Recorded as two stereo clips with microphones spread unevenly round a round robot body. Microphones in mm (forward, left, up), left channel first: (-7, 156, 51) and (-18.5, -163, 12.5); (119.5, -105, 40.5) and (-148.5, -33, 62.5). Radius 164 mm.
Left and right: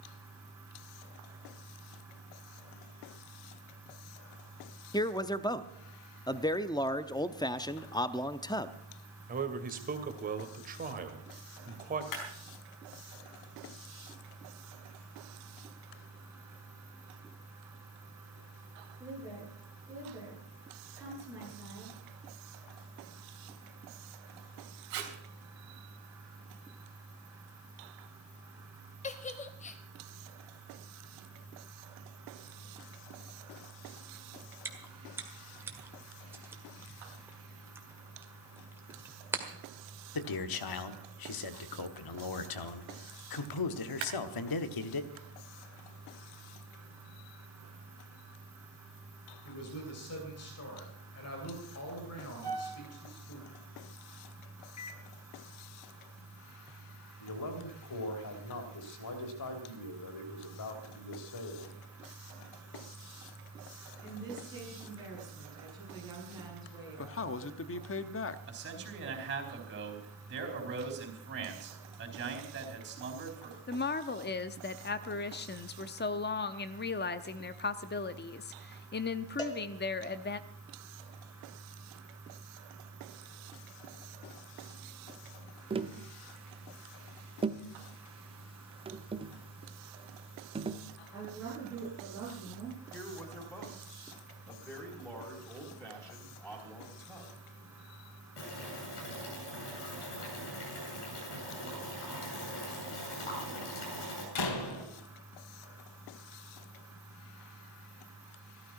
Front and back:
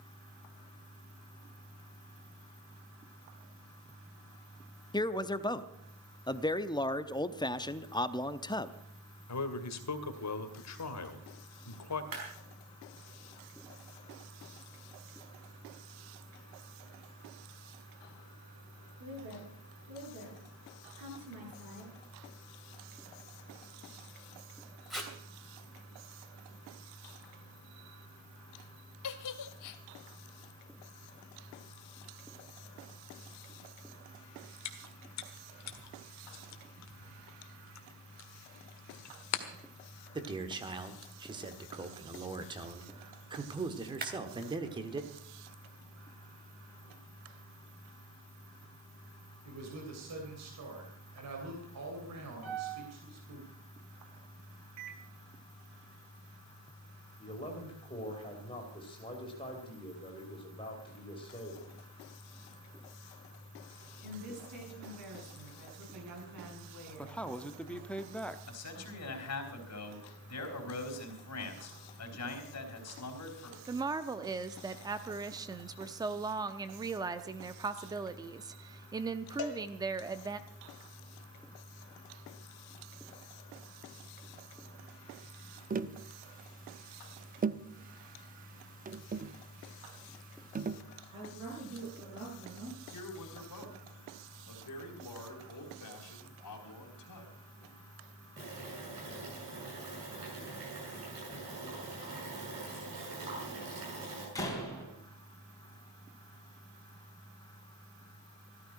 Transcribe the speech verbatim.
Here was their boat, a very large, old-fashioned, oblong tub. However, he spoke up well at the trial, and quite... Bluebird, Bluebird, come to my side. The dear child, she said to Cope in a lower tone, composed it herself and dedicated it. It was with a sudden start, and I looked all around in speechless group. The eleventh Corps had not the slightest idea that it was about to be assailed. In this stage of embarrassment, I took a young man's later. But how was it to be paid back? A century and a half ago, there arose in France a giant that had slumbered for... The marvel is that apparitions were so long in realizing their possibilities, in improving their advance.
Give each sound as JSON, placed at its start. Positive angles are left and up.
{"t": 4.9, "sound": "a man speaking", "azimuth_deg": 10, "distance_m": 0.6}
{"t": 9.3, "sound": "a man speaking", "azimuth_deg": -30, "distance_m": 1.9}
{"t": 12.1, "sound": "a clap", "azimuth_deg": 115, "distance_m": 5.0}
{"t": 19.0, "sound": "a woman speaking", "azimuth_deg": -175, "distance_m": 9.5}
{"t": 24.9, "sound": "tape being pulled", "azimuth_deg": -105, "distance_m": 3.5}
{"t": 29.0, "sound": "a giggle", "azimuth_deg": 20, "distance_m": 0.8}
{"t": 34.6, "sound": "chewing", "azimuth_deg": -15, "distance_m": 1.6}
{"t": 40.1, "sound": "a man speaking", "azimuth_deg": 90, "distance_m": 1.2}
{"t": 44.0, "sound": "a clap", "azimuth_deg": -135, "distance_m": 3.0}
{"t": 49.5, "sound": "a man speaking", "azimuth_deg": 130, "distance_m": 3.5}
{"t": 52.4, "sound": "a piano", "azimuth_deg": 165, "distance_m": 9.5}
{"t": 54.8, "sound": "a microwave", "azimuth_deg": 130, "distance_m": 2.0}
{"t": 57.2, "sound": "a man speaking", "azimuth_deg": 55, "distance_m": 3.0}
{"t": 64.0, "sound": "a woman speaking", "azimuth_deg": -170, "distance_m": 7.0}
{"t": 67.0, "sound": "a man speaking", "azimuth_deg": 60, "distance_m": 0.9}
{"t": 68.5, "sound": "a man speaking", "azimuth_deg": -35, "distance_m": 4.0}
{"t": 73.7, "sound": "a woman speaking", "azimuth_deg": 95, "distance_m": 0.7}
{"t": 79.4, "sound": "a cowbell", "azimuth_deg": 10, "distance_m": 1.9}
{"t": 85.7, "sound": "tapping", "azimuth_deg": -145, "distance_m": 1.0}
{"t": 91.1, "sound": "a woman speaking", "azimuth_deg": -175, "distance_m": 9.5}
{"t": 92.9, "sound": "a man speaking", "azimuth_deg": -5, "distance_m": 2.5}
{"t": 98.4, "sound": "boiling", "azimuth_deg": 95, "distance_m": 7.5}
{"t": 104.3, "sound": "a door slam", "azimuth_deg": 65, "distance_m": 2.5}